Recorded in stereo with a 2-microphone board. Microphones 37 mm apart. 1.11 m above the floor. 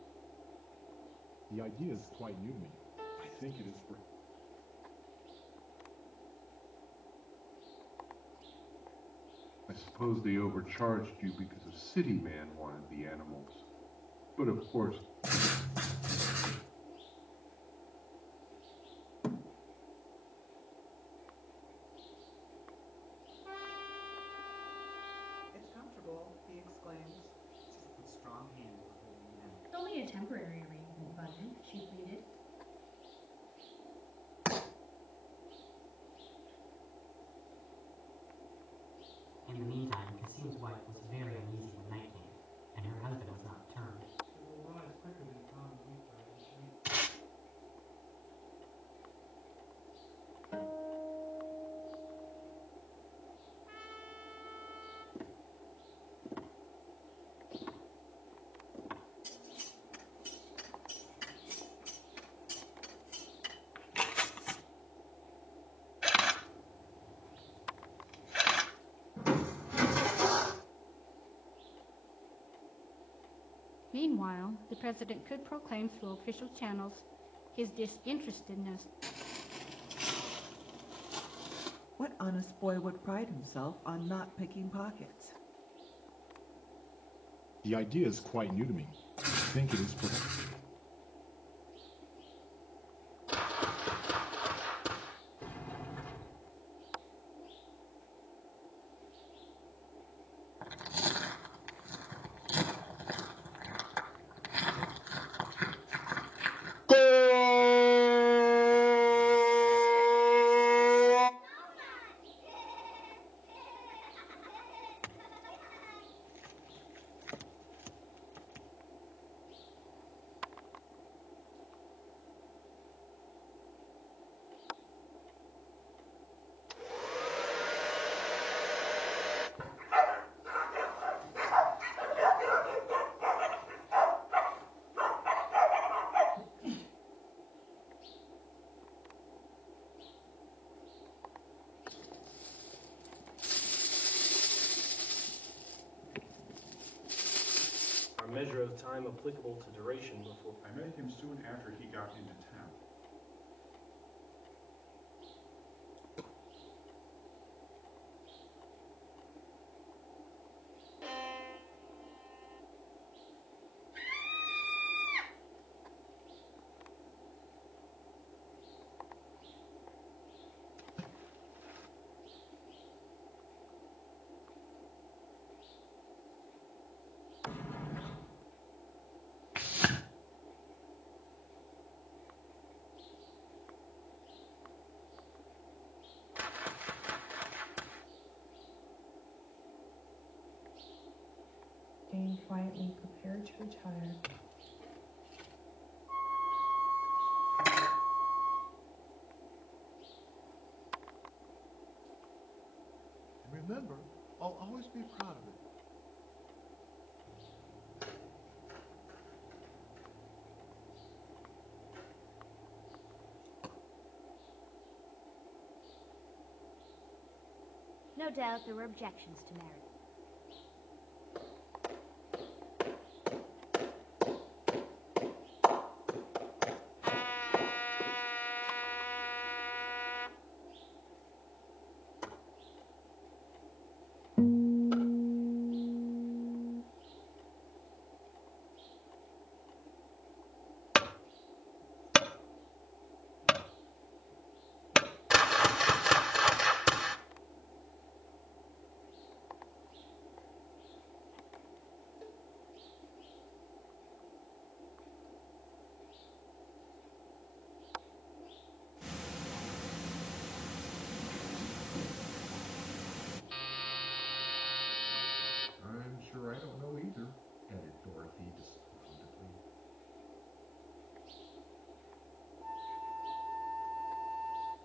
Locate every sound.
1.5 s a man speaking: 80° right, 0.5 m; by 4.0 s 15° right (ahead or behind), 1.6 m
3.0 s a piano: 70° right (ahead or behind), 4 m
9.7 s a man speaking: 5° right (ahead or behind), 1.7 m
15.2 s writing: 85° right, 5 m
19.2 s a thud: 15° left (ahead or behind), 1.1 m
23.4 s a trumpet: 65° right (ahead or behind), 6 m
25.5 s a woman speaking: 65° right (ahead or behind), 4 m
28.0 s a man speaking: 80° right, 9.5 m
29.7 s a woman speaking: 30° right (ahead or behind), 6.5 m
34.5 s writing: 60° right (ahead or behind), 3.5 m
39.5 s a man speaking: 50° right (ahead or behind), 9.5 m
44.3 s a man speaking: 40° right (ahead or behind), 8.5 m
46.9 s tape being pulled: 55° right (ahead or behind), 1.6 m
50.5 s a guitar: 80° right, 4.5 m
53.7 s a trumpet: 70° right (ahead or behind), 4 m
55.1 s tapping: 50° right (ahead or behind), 1.8 m
59.2 s scissors: 70° right (ahead or behind), 10 m
63.8 s tearing paper: 30° left (ahead or behind), 0.7 m
66.0 s a camera shutter: 25° right (ahead or behind), 1.4 m
69.2 s crushing: 75° right (ahead or behind), 5.5 m
73.9 s a woman speaking: 40° left (ahead or behind), 0.7 m
79.0 s footsteps: centre (ahead or behind), 1.2 m; by 81.8 s 40° right (ahead or behind), 2.5 m
82.0 s a woman speaking: 55° left (ahead or behind), 0.7 m
87.6 s a man speaking: 30° left (ahead or behind), 0.7 m
89.2 s writing: 50° right (ahead or behind), 5.5 m
93.3 s a whoosh: 45° right (ahead or behind), 6 m
95.4 s a sliding door: 50° left (ahead or behind), 1.0 m
100.6 s chewing: 70° right (ahead or behind), 1.9 m
106.9 s a shout: 30° left (ahead or behind), 0.5 m
111.4 s laughter: 75° right (ahead or behind), 4 m
115.0 s a clink: 80° right, 0.7 m
126.7 s a hair dryer: 10° right (ahead or behind), 0.7 m
129.6 s a dog barking: 35° right (ahead or behind), 5 m
136.4 s a sneeze: 50° right (ahead or behind), 6 m
141.9 s a rattle: 50° left (ahead or behind), 0.7 m
148.2 s a man speaking: 70° right (ahead or behind), 3.5 m
150.6 s a man speaking: 50° right (ahead or behind), 8 m
156.0 s a dropped coin: 45° right (ahead or behind), 1.9 m
161.0 s a violin: 45° right (ahead or behind), 1.2 m
163.9 s a scream: 45° right (ahead or behind), 7.5 m
170.8 s a splash: 60° right (ahead or behind), 0.8 m
177.4 s a sliding door: 70° left (ahead or behind), 0.9 m
179.6 s a whoosh: 55° right (ahead or behind), 1.3 m
186.3 s a whoosh: 55° right (ahead or behind), 0.7 m
192.1 s a woman speaking: 25° right (ahead or behind), 4 m
194.2 s a clink: 35° right (ahead or behind), 2.5 m
196.1 s a flute: 65° right (ahead or behind), 3.5 m
197.6 s cutlery clinking: 85° right, 5.5 m
203.4 s a man speaking: 45° right (ahead or behind), 1.1 m
207.2 s footsteps: 65° right (ahead or behind), 3 m; by 213.3 s 55° right (ahead or behind), 5.5 m
213.4 s a dropped coin: 45° right (ahead or behind), 1.5 m
218.2 s a woman speaking: 70° right (ahead or behind), 0.7 m
221.3 s a clap: 40° right (ahead or behind), 3.5 m
227.0 s a trumpet: 60° left (ahead or behind), 1.2 m
232.2 s chopping: 60° right (ahead or behind), 3 m
234.4 s a guitar: 10° left (ahead or behind), 0.5 m
240.9 s a clunk: 20° left (ahead or behind), 0.7 m
245.3 s a whoosh: 15° right (ahead or behind), 1.5 m
252.2 s a cowbell: 20° right (ahead or behind), 3 m
259.0 s ticking: 15° right (ahead or behind), 1.0 m
263.5 s a buzzer: centre (ahead or behind), 1.9 m
265.8 s a man speaking: 45° right (ahead or behind), 6 m
272.6 s a flute: 30° right (ahead or behind), 2.5 m